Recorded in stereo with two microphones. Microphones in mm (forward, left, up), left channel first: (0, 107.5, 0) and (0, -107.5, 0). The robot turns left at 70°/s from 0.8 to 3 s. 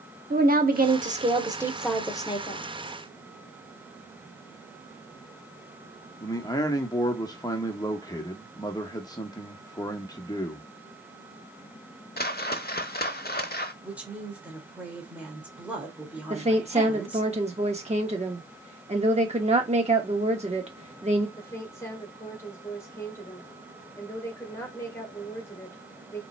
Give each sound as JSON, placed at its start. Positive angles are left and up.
{"t": 0.3, "sound": "a woman speaking", "azimuth_deg": -105, "distance_m": 1.0}
{"t": 6.2, "sound": "a man speaking", "side_deg": 20, "distance_m": 0.9}
{"t": 12.2, "sound": "a whoosh", "side_deg": 50, "distance_m": 0.6}
{"t": 13.8, "sound": "a woman speaking", "side_deg": -5, "distance_m": 2.0}
{"t": 16.3, "sound": "a woman speaking", "side_deg": -30, "distance_m": 1.0}
{"t": 21.4, "sound": "a woman speaking", "side_deg": 10, "distance_m": 1.9}